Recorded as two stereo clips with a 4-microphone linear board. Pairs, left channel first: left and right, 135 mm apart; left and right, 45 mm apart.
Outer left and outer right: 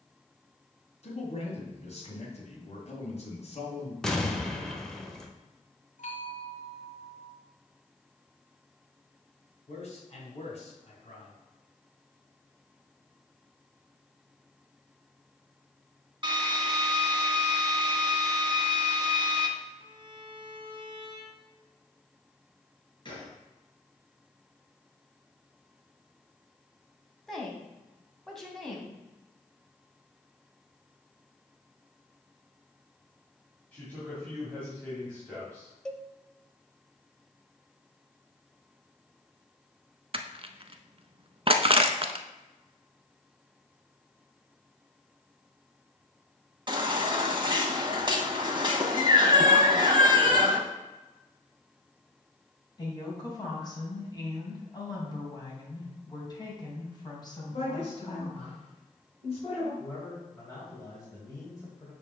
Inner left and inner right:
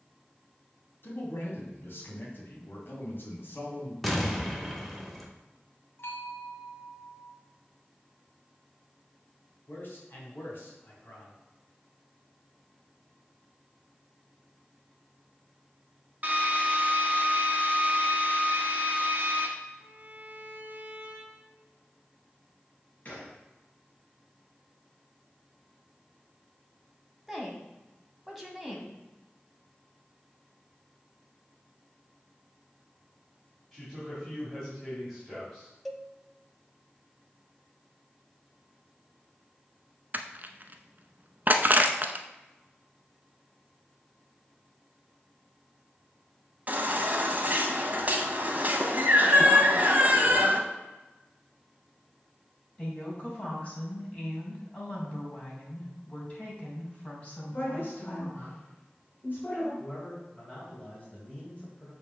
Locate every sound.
1.0 s a man speaking: 50° left (ahead or behind), 2.5 m
4.0 s an explosion: 5° left (ahead or behind), 1.1 m
6.0 s a bell: 65° left (ahead or behind), 2.5 m
9.7 s a man speaking: 55° left (ahead or behind), 3 m
16.2 s a drill: 40° right (ahead or behind), 1.4 m
19.8 s a violin: 40° right (ahead or behind), 0.9 m
23.1 s a gunshot: 35° left (ahead or behind), 2.5 m
27.3 s a woman speaking: 5° left (ahead or behind), 2.0 m
33.7 s a man speaking: 10° left (ahead or behind), 2.5 m
35.9 s a cowbell: 5° left (ahead or behind), 0.6 m
40.1 s crushing: 45° right (ahead or behind), 0.7 m
46.7 s a baby crying: 35° right (ahead or behind), 1.1 m
52.8 s a woman speaking: 30° left (ahead or behind), 3 m
57.5 s a woman speaking: 45° left (ahead or behind), 4 m
59.8 s a man speaking: 25° left (ahead or behind), 2 m